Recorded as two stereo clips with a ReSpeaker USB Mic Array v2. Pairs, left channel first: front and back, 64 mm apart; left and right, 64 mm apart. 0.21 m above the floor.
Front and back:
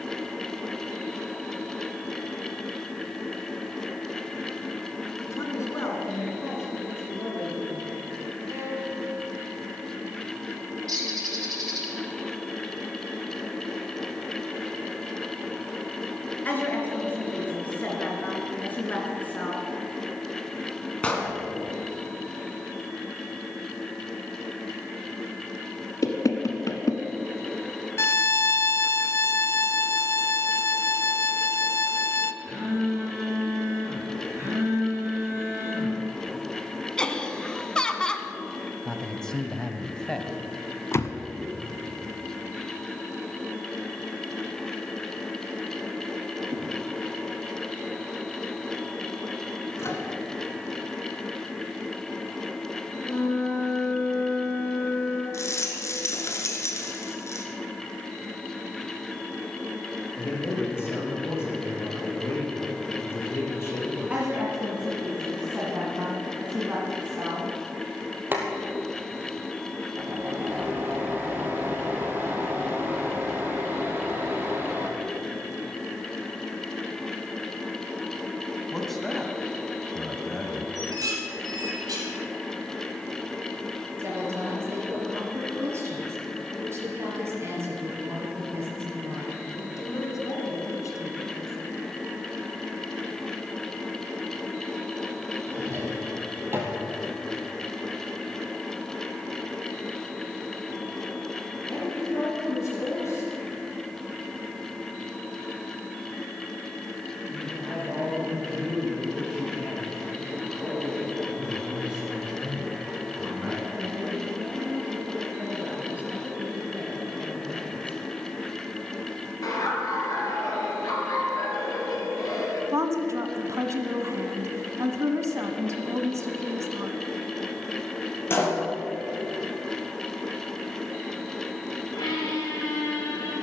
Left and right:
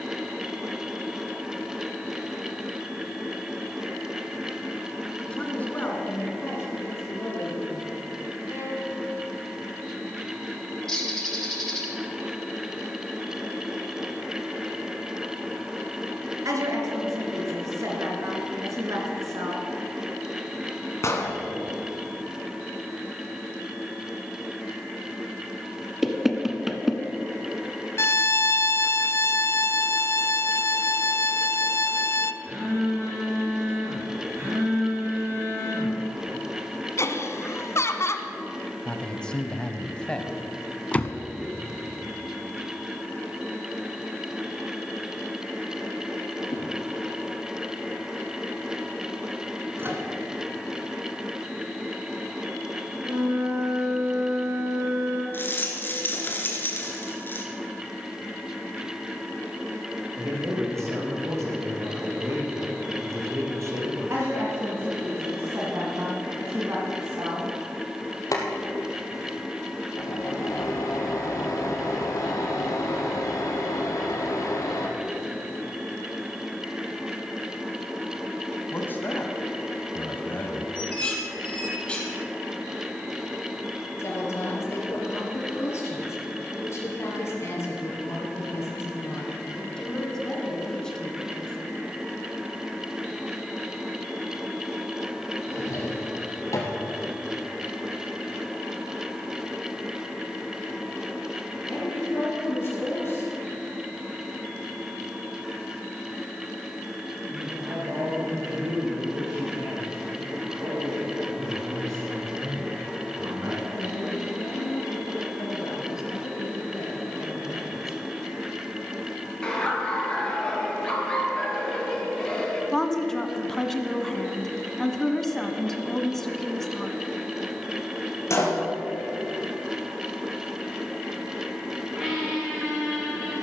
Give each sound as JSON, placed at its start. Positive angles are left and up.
{"t": 5.2, "sound": "a woman speaking", "azimuth_deg": 20, "distance_m": 2.5}
{"t": 8.5, "sound": "a violin", "azimuth_deg": -135, "distance_m": 3.5}
{"t": 10.9, "sound": "a bird", "azimuth_deg": 175, "distance_m": 7.0}
{"t": 16.4, "sound": "a woman speaking", "azimuth_deg": -60, "distance_m": 3.5}
{"t": 21.0, "sound": "an explosion", "azimuth_deg": 65, "distance_m": 2.5}
{"t": 26.0, "sound": "knocking", "azimuth_deg": -5, "distance_m": 1.3}
{"t": 28.0, "sound": "a violin", "azimuth_deg": 45, "distance_m": 0.5}
{"t": 32.4, "sound": "a phone buzzing", "azimuth_deg": -135, "distance_m": 6.5}
{"t": 37.0, "sound": "laughter", "azimuth_deg": 75, "distance_m": 1.7}
{"t": 38.9, "sound": "a man speaking", "azimuth_deg": 55, "distance_m": 1.2}
{"t": 40.9, "sound": "a door slam", "azimuth_deg": 30, "distance_m": 1.1}
{"t": 46.5, "sound": "a thud", "azimuth_deg": 135, "distance_m": 4.5}
{"t": 49.8, "sound": "a microwave", "azimuth_deg": -40, "distance_m": 2.0}
{"t": 53.0, "sound": "a flute", "azimuth_deg": -50, "distance_m": 3.5}
{"t": 55.3, "sound": "a rattle", "azimuth_deg": 40, "distance_m": 2.0}
{"t": 60.2, "sound": "a man speaking", "azimuth_deg": -50, "distance_m": 5.0}
{"t": 64.1, "sound": "a woman speaking", "azimuth_deg": -115, "distance_m": 2.5}
{"t": 68.3, "sound": "boiling", "azimuth_deg": 120, "distance_m": 2.5}
{"t": 78.7, "sound": "a man speaking", "azimuth_deg": 85, "distance_m": 1.4}
{"t": 80.8, "sound": "dishes clattering", "azimuth_deg": 165, "distance_m": 4.0}
{"t": 84.0, "sound": "a woman speaking", "azimuth_deg": 135, "distance_m": 4.5}
{"t": 89.5, "sound": "a woman speaking", "azimuth_deg": 15, "distance_m": 2.5}
{"t": 95.5, "sound": "a drawer", "azimuth_deg": 130, "distance_m": 3.0}
{"t": 101.7, "sound": "a woman speaking", "azimuth_deg": 45, "distance_m": 5.0}
{"t": 107.3, "sound": "a man speaking", "azimuth_deg": -100, "distance_m": 4.0}
{"t": 111.3, "sound": "a man speaking", "azimuth_deg": -105, "distance_m": 2.0}
{"t": 113.7, "sound": "a woman speaking", "azimuth_deg": 115, "distance_m": 3.5}
{"t": 119.4, "sound": "laughter", "azimuth_deg": 15, "distance_m": 4.0}
{"t": 122.7, "sound": "a woman speaking", "azimuth_deg": 175, "distance_m": 1.7}
{"t": 128.3, "sound": "a door slam", "azimuth_deg": 50, "distance_m": 3.5}
{"t": 131.9, "sound": "a squeak", "azimuth_deg": -15, "distance_m": 4.0}